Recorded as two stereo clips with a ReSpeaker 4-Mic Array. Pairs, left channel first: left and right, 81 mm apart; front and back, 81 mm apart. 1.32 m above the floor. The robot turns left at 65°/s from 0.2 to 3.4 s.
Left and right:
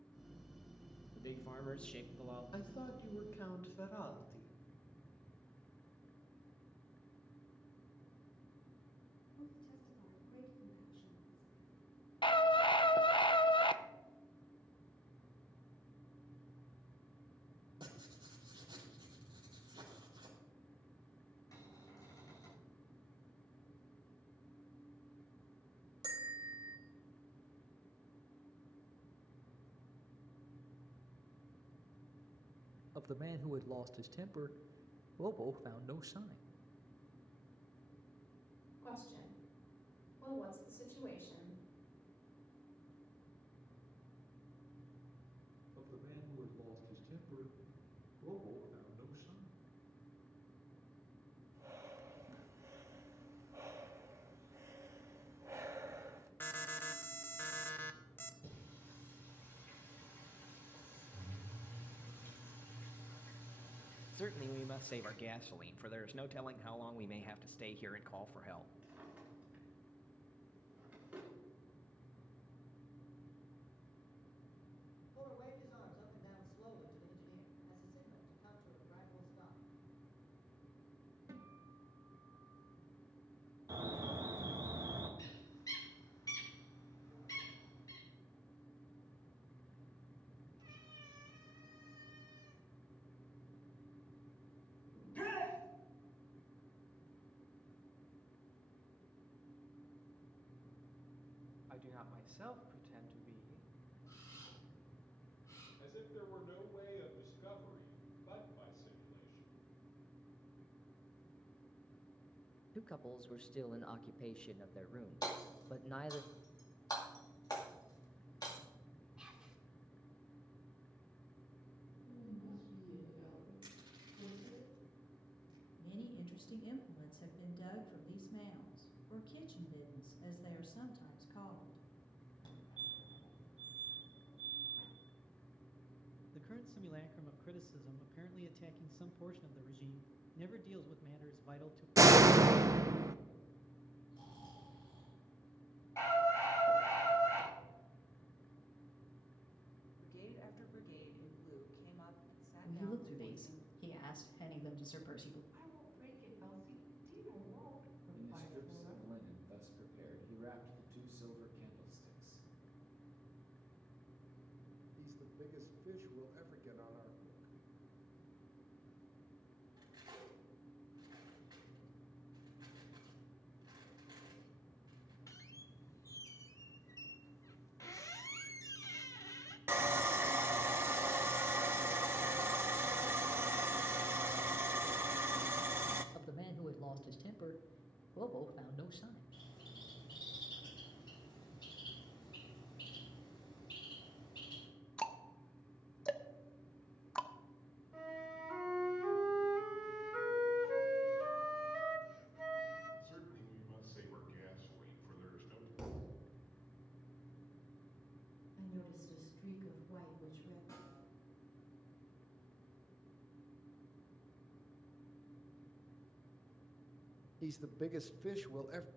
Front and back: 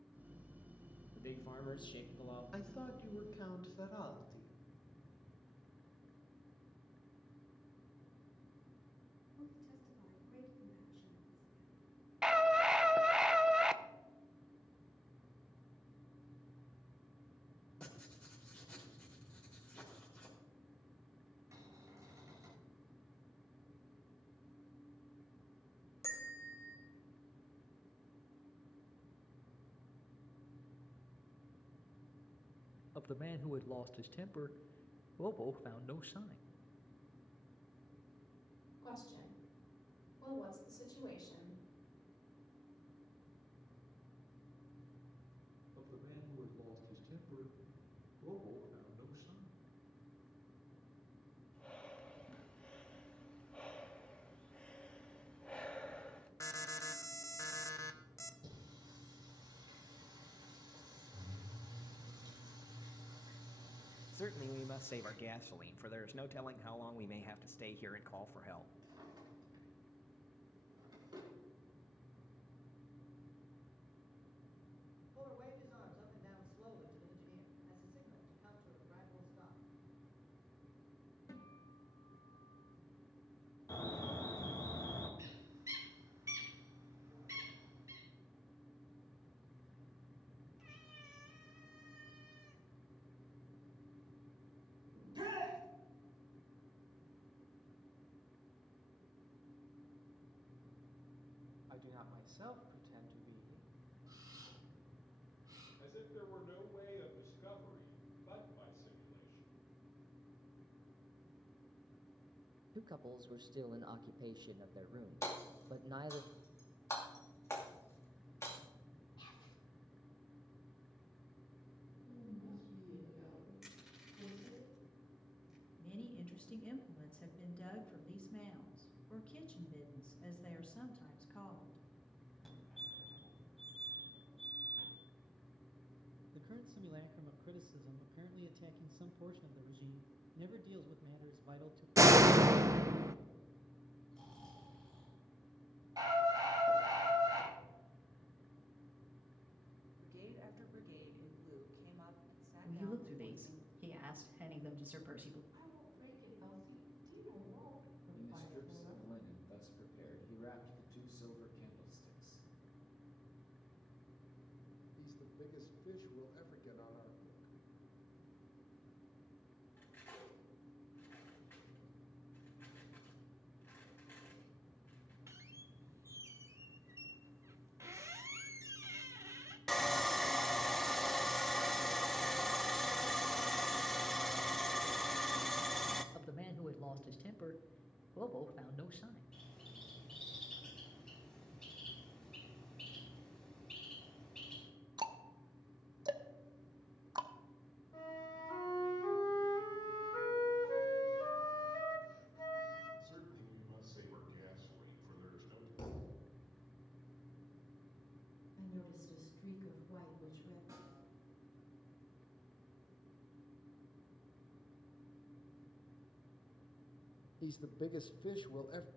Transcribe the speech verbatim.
The big farmers shaking a while. I thought you were Count Ferralti. Both testified great compassion and Of the man who had lost his temper, Lobo found no sign. Question. Well, what's the situation? Of the man who had lost his temper, Lobo found no sign. Certainly we must save our gasoline, for there is no telling how long we may have to stay here and call for help. Pull our wages arms up and down slowly with the engineer, as a signal to cut for a gradual stop. I do not myself pretend to be. As if there were no way of discovery but by simulation. Two couples were still in occupation of their room, but neither... You must be in the gallery. What is it? Many interesting implements have been dug from these mounds, or kitchen middens, as they are sometimes called. The current simulacrum of criticism, apparently attacking some portion of the regime, never deals with matters vital to... Brigade after brigade in blue came up and sat when down. When you look through these, he asked, handing them to Sir Percy. I won't break it, Elsie. Indeed I won't. In the strips of linen thus prepared, he wrapped the two silver candlesticks. He's the biggest fish we'll ever get on our hook. Of the man who had lost his temper, Lobo found no sign. Certainly we must save our gasoline, for there is no... I noticed a streak of white which read... He's the biggest fish we'll ever...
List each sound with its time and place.
1.1 s a man speaking: 60° left, 1.1 m; by 2.4 s 25° right, 1.1 m
2.5 s a woman speaking: 85° left, 1.6 m; by 4.6 s 30° left, 1.6 m
9.4 s a woman speaking: 90° left, 7.5 m
12.2 s a scream: 100° left, 0.6 m
17.8 s writing: 75° right, 4 m
21.5 s a cupboard door: 130° left, 6 m
26.0 s a bell: 55° right, 3.5 m
33.0 s a man speaking: 60° right, 0.5 m
38.8 s a woman speaking: 30° left, 5 m
45.8 s a man speaking: 140° right, 4 m
51.5 s breathing: 70° right, 0.9 m
56.4 s an alarm: 35° left, 0.7 m
58.4 s singing: 155° left, 6.5 m
64.1 s a man speaking: 35° left, 0.5 m
68.8 s a drawer: 160° right, 4 m
75.2 s a man speaking: 105° left, 4.5 m
81.3 s a guitar: 45° right, 2 m
83.7 s an alarm: 45° right, 2 m
85.2 s a bird: 130° left, 4 m
90.6 s a cat meowing: 100° right, 3 m
95.0 s a shout: 160° left, 5 m
101.7 s a man speaking: 160° right, 1.2 m
104.1 s a camera shutter: 140° left, 6.5 m
105.8 s a man speaking: 50° left, 4.5 m
112.8 s a man speaking: 170° left, 0.6 m
115.2 s hammering: 55° left, 2.5 m
119.2 s whispering: 10° right, 2.5 m
122.0 s a woman speaking: 80° left, 6.5 m
123.6 s crushing: 95° right, 3 m
125.8 s a woman speaking: 75° left, 1.5 m
132.4 s a fire alarm: 90° left, 2.5 m
136.3 s a man speaking: 170° left, 0.5 m
142.0 s a door slam: 135° right, 0.5 m
144.1 s snoring: 80° left, 6.5 m
146.0 s a scream: 145° left, 7 m
150.0 s a woman speaking: 135° left, 1.8 m
152.6 s a woman speaking: 110° left, 1.5 m
155.5 s a woman speaking: 155° right, 5.5 m
158.1 s a man speaking: 40° right, 1.6 m
165.0 s a man speaking: 35° right, 1.2 m
169.8 s cutlery clinking: 65° right, 4.5 m
175.3 s a squeak: 130° left, 0.6 m
179.7 s sawing: 85° right, 0.8 m
186.1 s a man speaking: 70° left, 1.1 m
189.3 s a bird: 80° left, 4.5 m
195.0 s ticking: 165° left, 0.6 m
197.9 s a flute: 5° right, 2.0 m
203.0 s a man speaking: 160° left, 6 m
205.8 s a thud: 5° right, 2.5 m
208.6 s a woman speaking: 45° left, 5.5 m
210.7 s a snare drum: 135° left, 4.5 m
217.4 s a man speaking: straight ahead, 0.6 m